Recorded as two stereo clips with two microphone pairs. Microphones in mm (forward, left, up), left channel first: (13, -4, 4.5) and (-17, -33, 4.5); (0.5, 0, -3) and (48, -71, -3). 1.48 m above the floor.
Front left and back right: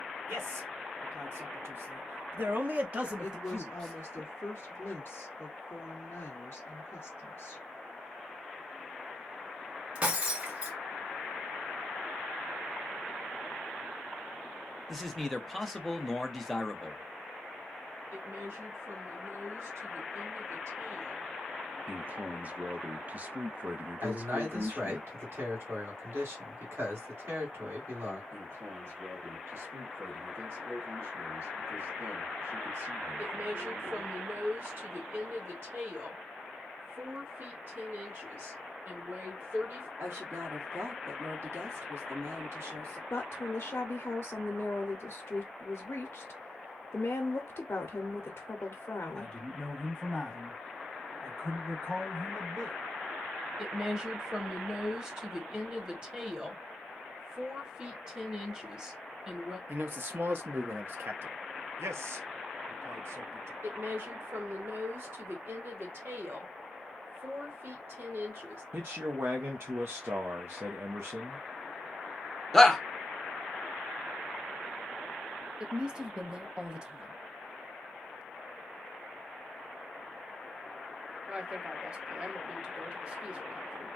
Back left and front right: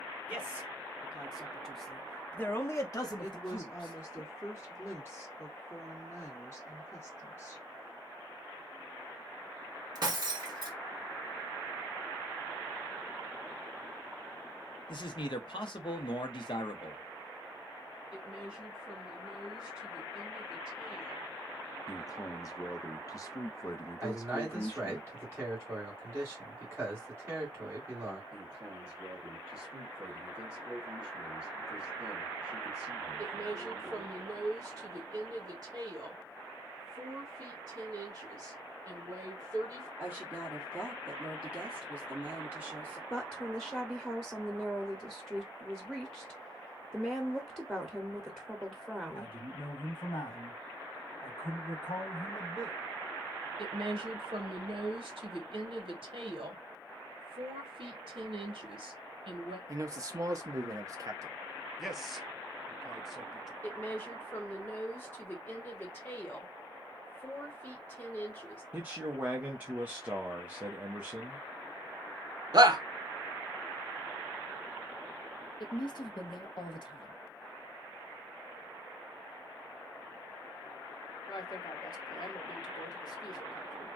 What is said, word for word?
Yes, replied Socrates. There are only a dozen of the cubes. It was almost the first glimpse of foreign manners and customs. This is neither possible nor desirable. It measured from the nose to the end of the tail. Inclines rather to street fighting. I deny this right to the territorial condition, because the territory belongs. Inclines rather to street fighting against revolutionaries, because then she could see him. It measured from the nose to the end of the tail, four feet ten inches, and weighed thirty. I should not have thought that Lord de Guest was the man to show support. But when the shabby house on the narrow little street was reached, the man looked about him with a troubled frown. I didn't know him from Adam. I couldn't recall him a bit. It measured from the nose to the end of the tail, four feet ten inches, and weighed. He knows the smallest movement of his captain. Yes, replied Socrates. It measured from the nose to the end of the tail, four feet ten inches. Hitch your wagon to a star, said Emerson. Ah! It must have been there all the time. Well, I think our best plan would be to go to the Skeezer country.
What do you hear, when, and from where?
0.3 s a man speaking: 125° right, 1.7 m; by 4.2 s 120° left, 0.9 m
3.2 s a woman speaking: 55° left, 0.7 m
9.9 s breaking glass: 85° right, 1.9 m
14.9 s a man speaking: 130° left, 0.7 m
18.1 s a woman speaking: 130° right, 2 m
21.9 s a man speaking: straight behind, 0.6 m
24.0 s a man speaking: 115° right, 1.9 m
28.3 s a man speaking: 135° right, 1.7 m
33.2 s a woman speaking: 100° right, 1.6 m
40.0 s a woman speaking: 125° right, 1.4 m
43.1 s a woman speaking: 35° left, 0.7 m
49.1 s a man speaking: 130° left, 1.3 m
53.6 s a woman speaking: 70° right, 1.0 m
59.7 s a man speaking: 105° right, 0.7 m
61.8 s a man speaking: 140° right, 0.7 m
63.6 s a woman speaking: 165° right, 1.0 m
68.7 s a man speaking: 120° right, 0.7 m
72.5 s a shout: 35° right, 0.6 m
75.6 s a woman speaking: 155° left, 0.6 m
81.3 s a woman speaking: 160° left, 0.9 m